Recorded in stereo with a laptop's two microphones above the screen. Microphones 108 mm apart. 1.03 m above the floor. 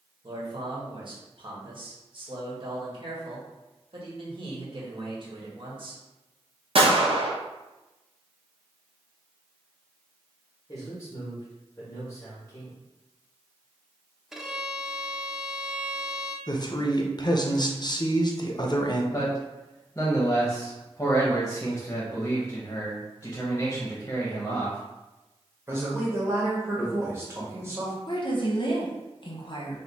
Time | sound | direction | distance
0.2 | a man speaking | 50° right (ahead or behind) | 1.5 m
6.8 | a gunshot | 60° right (ahead or behind) | 0.7 m
10.7 | a man speaking | 30° left (ahead or behind) | 1.3 m
14.3 | a violin | 5° right (ahead or behind) | 0.5 m
16.5 | a man speaking | 40° left (ahead or behind) | 0.5 m
19.1 | a man speaking | 25° left (ahead or behind) | 0.6 m
25.7 | a man speaking | 25° right (ahead or behind) | 1.2 m
28.1 | a woman speaking | 45° left (ahead or behind) | 0.8 m